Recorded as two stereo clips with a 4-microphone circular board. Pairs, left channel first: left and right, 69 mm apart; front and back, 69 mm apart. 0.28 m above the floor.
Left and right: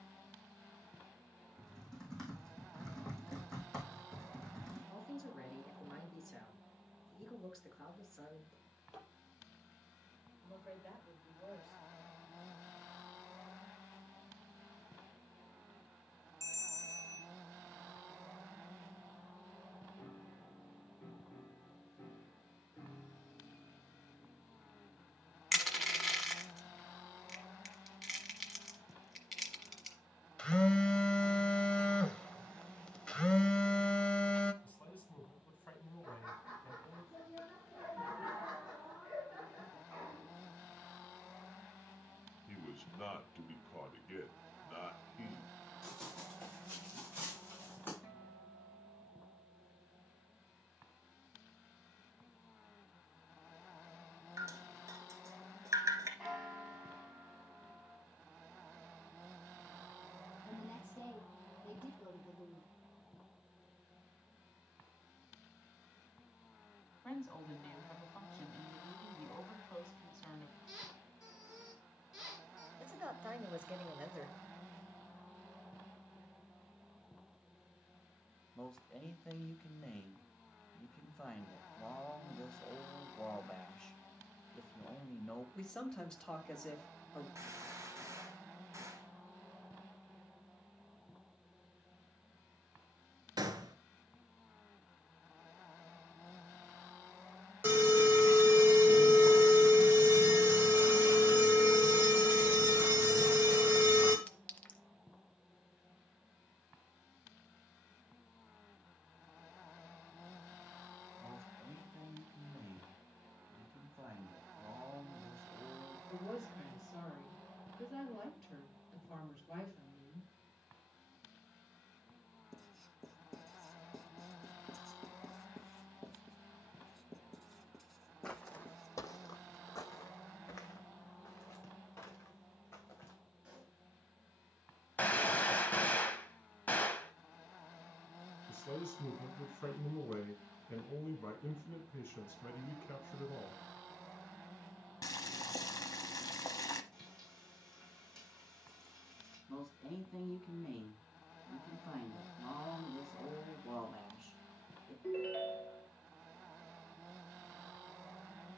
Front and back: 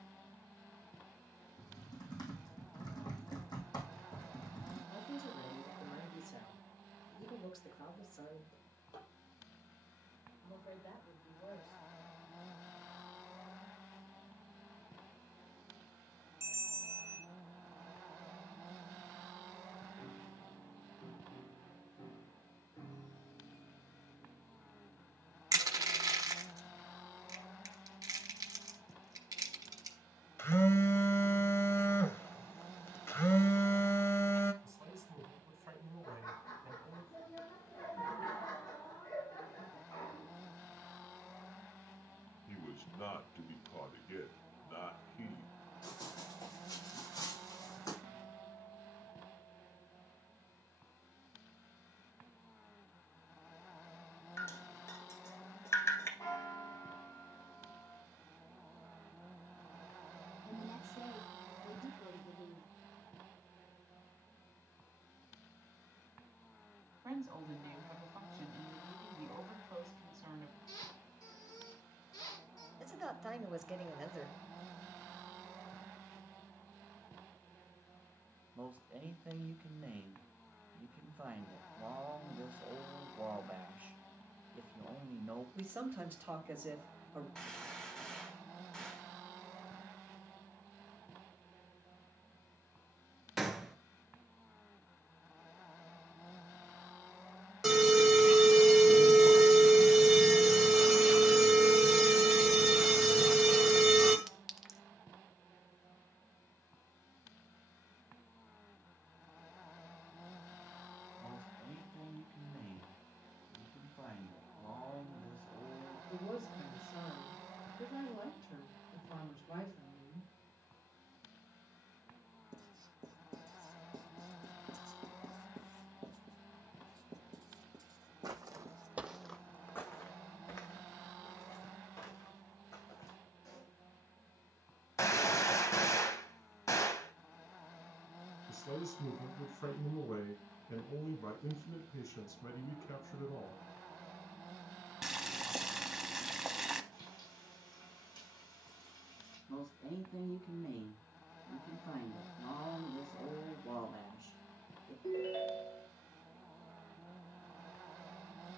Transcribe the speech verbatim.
All things are ready if the mind be sound. The eagle looks the cloudless sun. I'm afraid that would be worse. The slightest movement would frighten them away, and if... He was not to be caught again. Not he. And the next day, they did go to the Louvre. Friends old and new have a function in relieving the over-close concern of... It's about time it was getting another. Most anything you can name, you can find it along this old Wabash, if you only know... We sometimes talk as if a... Most anything you can name, you can find it along this old... I was kind of sorry, because I liked her, the farmer's wife, I mean. The slightest movement would frighten them away, and only by infinite patience might he be captured at all. Most anything you can name, you can find it along this old Wabash. If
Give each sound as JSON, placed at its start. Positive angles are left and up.
{"t": 1.6, "sound": "typing on a keyboard", "azimuth_deg": 5, "distance_m": 3.0}
{"t": 4.9, "sound": "a man speaking", "azimuth_deg": 0, "distance_m": 3.5}
{"t": 8.5, "sound": "a drawer", "azimuth_deg": 0, "distance_m": 5.0}
{"t": 10.4, "sound": "a woman speaking", "azimuth_deg": 0, "distance_m": 5.5}
{"t": 16.4, "sound": "a bell", "azimuth_deg": 130, "distance_m": 0.8}
{"t": 20.0, "sound": "a piano", "azimuth_deg": 20, "distance_m": 3.5}
{"t": 25.5, "sound": "crushing", "azimuth_deg": 175, "distance_m": 1.3}
{"t": 30.4, "sound": "a phone buzzing", "azimuth_deg": 20, "distance_m": 0.6}
{"t": 34.6, "sound": "a man speaking", "azimuth_deg": 150, "distance_m": 1.8}
{"t": 36.0, "sound": "laughter", "azimuth_deg": -15, "distance_m": 2.5}
{"t": 39.9, "sound": "a clunk", "azimuth_deg": 15, "distance_m": 6.0}
{"t": 42.5, "sound": "a man speaking", "azimuth_deg": 5, "distance_m": 1.2}
{"t": 45.8, "sound": "running footsteps", "azimuth_deg": 5, "distance_m": 4.5}
{"t": 48.0, "sound": "a guitar", "azimuth_deg": -10, "distance_m": 4.0}
{"t": 54.4, "sound": "dripping", "azimuth_deg": -50, "distance_m": 1.4}
{"t": 56.2, "sound": "a bell", "azimuth_deg": -10, "distance_m": 2.5}
{"t": 60.5, "sound": "a woman speaking", "azimuth_deg": 25, "distance_m": 7.5}
{"t": 67.0, "sound": "a woman speaking", "azimuth_deg": 165, "distance_m": 1.9}
{"t": 70.7, "sound": "a squeak", "azimuth_deg": -5, "distance_m": 3.0}
{"t": 72.8, "sound": "a woman speaking", "azimuth_deg": -105, "distance_m": 1.0}
{"t": 78.5, "sound": "a man speaking", "azimuth_deg": 155, "distance_m": 1.0}
{"t": 85.5, "sound": "a man speaking", "azimuth_deg": 155, "distance_m": 1.5}
{"t": 87.3, "sound": "a gunshot", "azimuth_deg": -75, "distance_m": 2.0}
{"t": 93.4, "sound": "a gunshot", "azimuth_deg": -95, "distance_m": 1.0}
{"t": 97.6, "sound": "an alarm", "azimuth_deg": -100, "distance_m": 1.7}
{"t": 104.3, "sound": "a clink", "azimuth_deg": 100, "distance_m": 0.7}
{"t": 111.2, "sound": "a man speaking", "azimuth_deg": -60, "distance_m": 2.5}
{"t": 116.1, "sound": "a woman speaking", "azimuth_deg": 5, "distance_m": 6.5}
{"t": 122.5, "sound": "writing", "azimuth_deg": 175, "distance_m": 0.8}
{"t": 128.2, "sound": "footsteps", "azimuth_deg": 165, "distance_m": 0.7}
{"t": 133.4, "sound": "a pop", "azimuth_deg": -15, "distance_m": 3.5}
{"t": 135.0, "sound": "a gunshot", "azimuth_deg": 30, "distance_m": 0.7}
{"t": 138.5, "sound": "a man speaking", "azimuth_deg": 30, "distance_m": 3.5}
{"t": 145.0, "sound": "boiling", "azimuth_deg": 95, "distance_m": 0.8}
{"t": 146.9, "sound": "frying", "azimuth_deg": 5, "distance_m": 3.5}
{"t": 149.5, "sound": "a man speaking", "azimuth_deg": -5, "distance_m": 2.5}
{"t": 155.0, "sound": "a ringtone", "azimuth_deg": 15, "distance_m": 3.0}